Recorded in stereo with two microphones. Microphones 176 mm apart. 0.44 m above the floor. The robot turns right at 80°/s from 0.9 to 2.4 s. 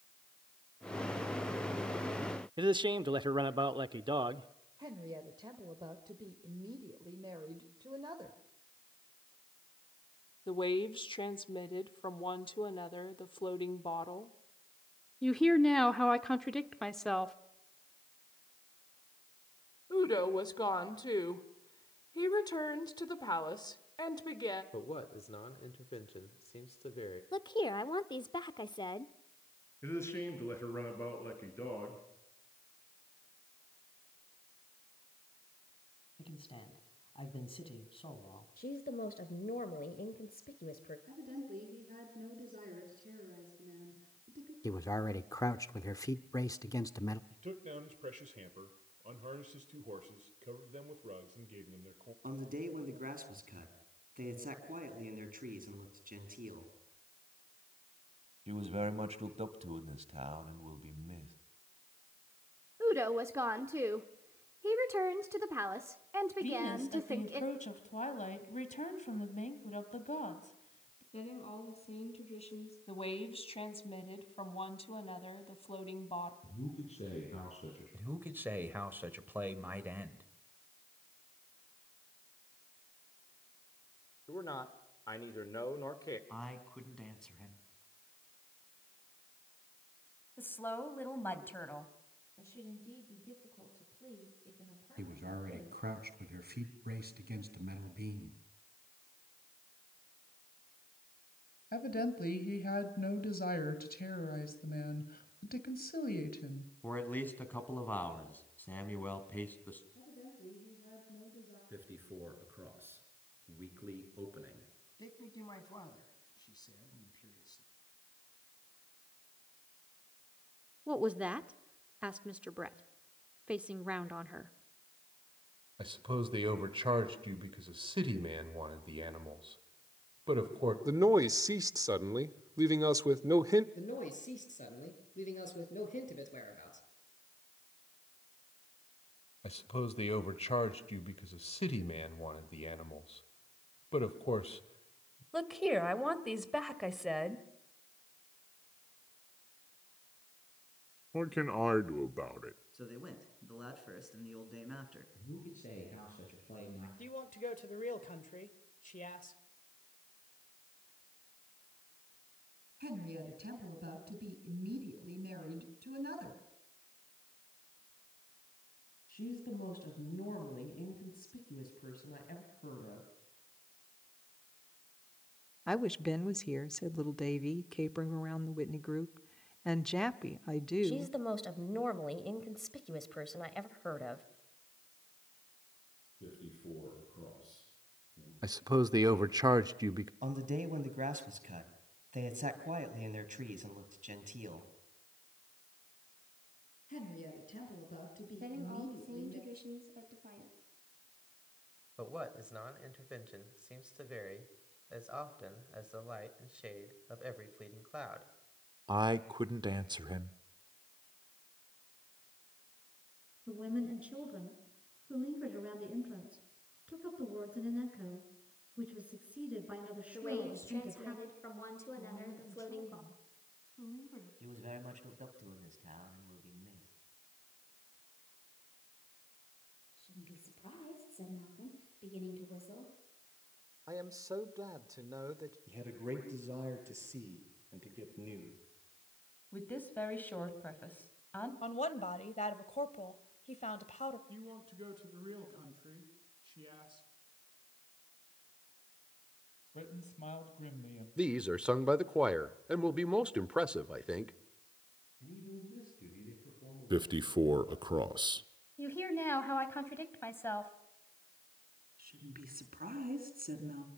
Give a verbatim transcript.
It is a shame to let her run about like a dog. Henrietta Temple about to be immediately married to another. The waves transmitted from one to another, the floating bottle. You hear now how I contradict myself. Udo was gone, too. He returned to the palace and began... But what is non-intervention seems to vary. Look here, I want these back, I said. It is a shame to let her run about like a dog. I can stand. I've been sitting so long. She's the most abnormally inconspicuous person. Evidently, he had no desire to terrorize the man. He was already crouched with her feet braced against a metal. He took down his precious hamper, unharnessed his two horses, covered them with rugs, and gave them their corn. On the day when the grass was cut, they had sat quietly in their trees and looked genteel. She was very much looked up to in this town and will be missed. Udo was gone, too. He returned to the palace and began Venus, to think it... Venus, at the approach of twilight, returned from the banquet of the gods. Getting all the same traditions, the waves transmitted from one to another, the floating bottle. Who could say how such a... And who could say how such a play might end? True or not, I neither know nor care. I couldn't answer him. The slow little mud turtle. I should indeed be difficult to please if in a part... He was already crouched with her feet braced against a metal beam. Evidently, he had no desire to terrorize the man, but to conciliate him. For at least a couple of hours, Samuel paced the... Evidently, he had no desire... fifty-four across. Weekly opening. Take me to my father, she said imperiously. What was that? Asked Mister Brett, facing round on her. I suppose they overcharged you because a city man wanted the animals. But of course... The noise ceased suddenly, leaving us with no hint... The noise ceased suddenly, leaving us with no hint of its whereabouts. I suppose they overcharged you because a city man wanted the animals. But of course... Look here, I want these back, I said. What can I do about it? So they went, the lad first and the old dame after. Who could say how such a play might... Do you want to go to the real country? She asked. Henrietta Temple about to be immediately married to another. She's the most abnormally inconspicuous person I ever heard of. I wish Ben was here, said little Davy, capering around the Whitney group. And Jappy, I do. She's the most abnormally inconspicuous person I ever heard of. fifty-four across. I suppose they overcharged you because... On the day when the grass was cut, they had sat quietly in their trees and looked genteel. Henrietta Temple about to be setting all the same traditions at defiance. But what is non-intervention seems to vary as often as the light and shade of every fleeting cloud. I couldn't answer him. The women and children who lingered around the entrance took up the words in an echo, which was succeeded by another shrill. The waves transmitted from one to another, the floating ball. Who lingered. She was very much looked up to in this town and will be missed. Shouldn't be surprised, said Malcolm, beginning to whistle. I am so glad to know that he had a great desire to see and to get news. With this very short preface, and on one body, that of a corporal, he found a powder. You want to go to the real country? She asked. Breton smiled grimly. And these are sung by the choir, and will be most impressive, I think. And even in this duty, they perform fifty-four across. You hear now how I contradict myself. Shouldn't be surprised, said Mel.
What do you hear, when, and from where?
2.6 s a man speaking: 30° right (ahead or behind), 0.8 m
4.8 s a woman speaking: 25° right (ahead or behind), 1.7 m
10.5 s a woman speaking: 30° left (ahead or behind), 1.0 m
15.2 s a woman speaking: 5° left (ahead or behind), 0.8 m
19.9 s a woman speaking: 25° left (ahead or behind), 1.6 m
24.7 s a man speaking: 35° left (ahead or behind), 1.4 m
27.3 s a woman speaking: 25° left (ahead or behind), 0.8 m
29.8 s a man speaking: 15° left (ahead or behind), 6 m
36.2 s a man speaking: 35° left (ahead or behind), 3.5 m
38.6 s a woman speaking: 60° left (ahead or behind), 1.6 m
41.1 s a woman speaking: 55° right (ahead or behind), 5 m
44.6 s a man speaking: 20° left (ahead or behind), 0.9 m
47.3 s a man speaking: 45° right (ahead or behind), 1.7 m
52.2 s a man speaking: 55° right (ahead or behind), 4 m
58.5 s a man speaking: 40° right (ahead or behind), 2 m
62.8 s a woman speaking: 15° right (ahead or behind), 1.1 m
66.4 s a woman speaking: 50° left (ahead or behind), 2.5 m
71.1 s a woman speaking: 40° left (ahead or behind), 6 m
72.9 s a woman speaking: 35° left (ahead or behind), 2.5 m
76.4 s a man speaking: 40° left (ahead or behind), 5.5 m
77.9 s a man speaking: 10° right (ahead or behind), 2 m
84.3 s a man speaking: 20° left (ahead or behind), 1.7 m
86.3 s a man speaking: 5° left (ahead or behind), 4 m
90.4 s a woman speaking: 10° left (ahead or behind), 3 m
92.4 s a woman speaking: 20° left (ahead or behind), 9.5 m
95.0 s a man speaking: 75° right (ahead or behind), 3 m
101.7 s a woman speaking: 65° left (ahead or behind), 3 m
106.8 s a man speaking: 10° left (ahead or behind), 3.5 m
110.0 s a woman speaking: 60° left (ahead or behind), 7.5 m
111.7 s a man speaking: 15° right (ahead or behind), 6 m
115.0 s a man speaking: 25° left (ahead or behind), 4 m
120.9 s a woman speaking: 10° right (ahead or behind), 0.9 m
125.8 s a man speaking: 30° right (ahead or behind), 2 m
130.8 s a man speaking: 20° right (ahead or behind), 0.9 m
133.8 s a man speaking: 50° left (ahead or behind), 5.5 m
139.4 s a man speaking: 40° left (ahead or behind), 1.4 m
145.3 s a woman speaking: centre (ahead or behind), 1.8 m
151.1 s a man speaking: centre (ahead or behind), 0.7 m
152.7 s a man speaking: 5° right (ahead or behind), 4.5 m
155.2 s a man speaking: 50° left (ahead or behind), 7 m
157.0 s a man speaking: 50° left (ahead or behind), 2 m
162.8 s a woman speaking: 75° right (ahead or behind), 4 m
169.1 s a woman speaking: 60° left (ahead or behind), 3.5 m
175.7 s a woman speaking: 5° left (ahead or behind), 0.7 m
180.8 s a woman speaking: centre (ahead or behind), 1.7 m
186.2 s a man speaking: 40° left (ahead or behind), 10 m
188.4 s a man speaking: 25° right (ahead or behind), 0.7 m
190.2 s a man speaking: 50° right (ahead or behind), 3.5 m
196.9 s a woman speaking: 50° left (ahead or behind), 6.5 m
198.4 s a woman speaking: 60° right (ahead or behind), 3.5 m
202.0 s a man speaking: 5° right (ahead or behind), 2.5 m
208.9 s a man speaking: 25° right (ahead or behind), 0.8 m
213.5 s a woman speaking: 10° right (ahead or behind), 7 m
220.1 s a woman speaking: 15° left (ahead or behind), 6 m
222.0 s a woman speaking: 20° left (ahead or behind), 4.5 m
224.4 s a man speaking: 50° right (ahead or behind), 3.5 m
230.0 s a woman speaking: 35° left (ahead or behind), 9.5 m
233.9 s a man speaking: 20° right (ahead or behind), 1.5 m
235.7 s a man speaking: 15° right (ahead or behind), 9 m
239.5 s a woman speaking: 10° left (ahead or behind), 3.5 m
241.6 s a woman speaking: 45° left (ahead or behind), 1.7 m
244.3 s a man speaking: 30° right (ahead or behind), 5.5 m
249.7 s a man speaking: 45° left (ahead or behind), 3 m
251.2 s a man speaking: 5° right (ahead or behind), 0.9 m
255.2 s a man speaking: 60° left (ahead or behind), 9 m
256.9 s a man speaking: 25° right (ahead or behind), 0.7 m
258.8 s a woman speaking: 15° left (ahead or behind), 2.5 m
262.0 s a woman speaking: 65° right (ahead or behind), 4.5 m